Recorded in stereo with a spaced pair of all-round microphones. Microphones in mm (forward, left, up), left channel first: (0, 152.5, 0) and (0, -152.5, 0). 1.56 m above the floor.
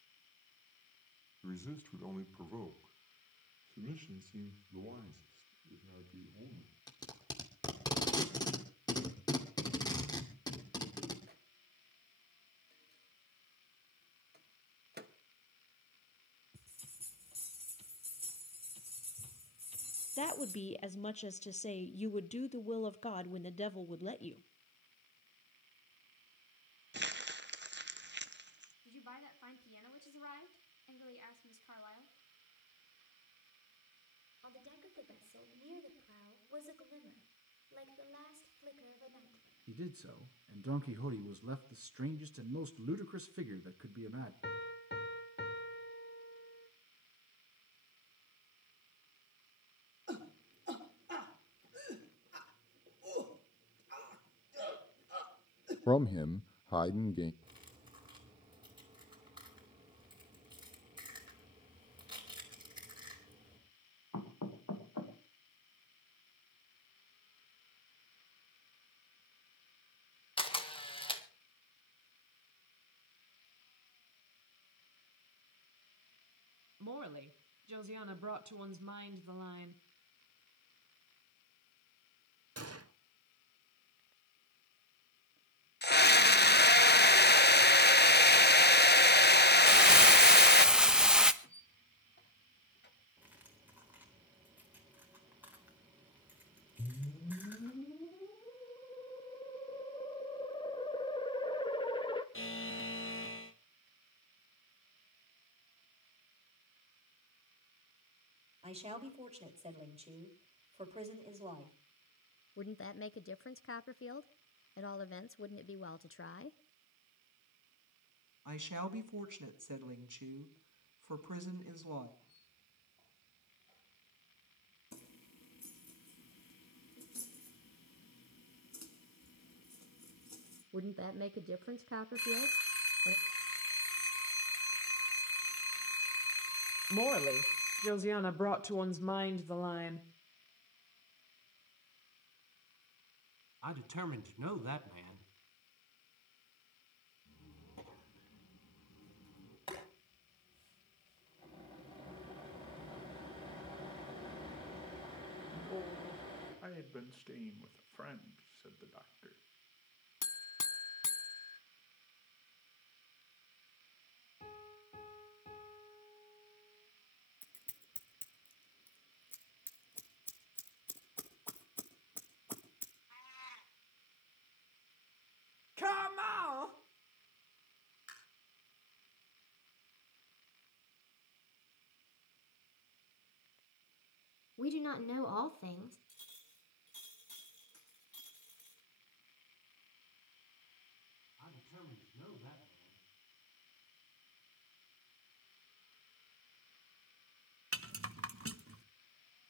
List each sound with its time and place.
1.4 s a man speaking: 10° left (ahead or behind), 1.8 m; by 6.8 s 45° right (ahead or behind), 3.5 m
6.9 s tape being pulled: 15° left (ahead or behind), 2.5 m
11.3 s a microwave: 30° right (ahead or behind), 1.1 m
16.5 s a bell: 20° right (ahead or behind), 3 m
20.2 s a woman speaking: 25° left (ahead or behind), 0.7 m
26.9 s crumpling: 35° right (ahead or behind), 0.7 m
28.9 s a woman speaking: 75° left (ahead or behind), 2.5 m
34.4 s a woman speaking: 50° right (ahead or behind), 4.5 m
39.7 s a man speaking: 45° right (ahead or behind), 1.2 m
44.4 s a piano: 35° left (ahead or behind), 0.9 m
50.1 s a shout: 35° right (ahead or behind), 4 m
55.9 s a man speaking: 15° left (ahead or behind), 0.5 m
57.4 s cutlery clinking: 15° right (ahead or behind), 4.5 m
64.1 s knocking: 75° left (ahead or behind), 2 m
70.4 s a camera shutter: 15° left (ahead or behind), 1.6 m
76.8 s a woman speaking: 65° right (ahead or behind), 1.2 m
82.6 s a gunshot: 50° right (ahead or behind), 0.8 m
85.8 s a scream: 35° left (ahead or behind), 1.1 m
89.7 s crumpling: 5° right (ahead or behind), 1.1 m
91.4 s a squeak: 35° left (ahead or behind), 1.7 m
93.2 s cutlery clinking: 5° right (ahead or behind), 4 m
96.8 s a whoosh: 15° left (ahead or behind), 1.0 m
102.3 s a buzzer: 40° left (ahead or behind), 1.3 m
108.6 s a woman speaking: 20° right (ahead or behind), 4.5 m
112.6 s a woman speaking: 45° left (ahead or behind), 0.5 m
118.5 s a woman speaking: 80° right, 2.5 m
122.2 s a squeak: 15° left (ahead or behind), 9 m
124.9 s keys jangling: 60° left (ahead or behind), 1.7 m
130.7 s a woman speaking: 45° right (ahead or behind), 0.7 m
132.2 s a phone ringing: 50° left (ahead or behind), 1.0 m
136.9 s a woman speaking: 10° left (ahead or behind), 1.4 m
143.6 s a man speaking: 80° right, 1.5 m
147.2 s a squeak: 75° left (ahead or behind), 7.5 m
149.7 s boiling: 15° left (ahead or behind), 10 m
155.5 s a man speaking: centre (ahead or behind), 2.5 m
160.2 s a buzzer: 80° left, 0.5 m
164.4 s a piano: 20° left (ahead or behind), 2.5 m
167.4 s scissors: 5° left (ahead or behind), 1.7 m
173.1 s a cat meowing: 65° right (ahead or behind), 2 m
175.8 s a shout: 10° right (ahead or behind), 2 m
178.1 s tapping: 40° left (ahead or behind), 7.5 m
184.6 s a woman speaking: 60° left (ahead or behind), 1.2 m
186.1 s a clink: 85° left, 9 m
187.7 s a dropped coin: 55° left (ahead or behind), 4.5 m
191.4 s a man speaking: 75° left (ahead or behind), 5.5 m
197.7 s a rattle: 45° right (ahead or behind), 1.0 m